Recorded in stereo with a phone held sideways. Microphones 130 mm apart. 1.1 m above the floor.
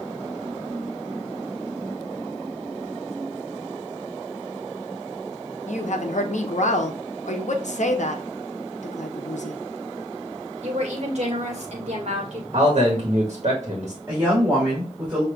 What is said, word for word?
You haven't heard me growl, or you wouldn't say that, declared the Woozy. You were even generous in the amount you... How then can you expect him to... A young woman with a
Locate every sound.
5.7 s a woman speaking: 65° left (ahead or behind), 0.9 m
10.6 s a woman speaking: 55° right (ahead or behind), 1.5 m
12.5 s a man speaking: 50° right (ahead or behind), 1.5 m
14.1 s a woman speaking: 15° right (ahead or behind), 2.5 m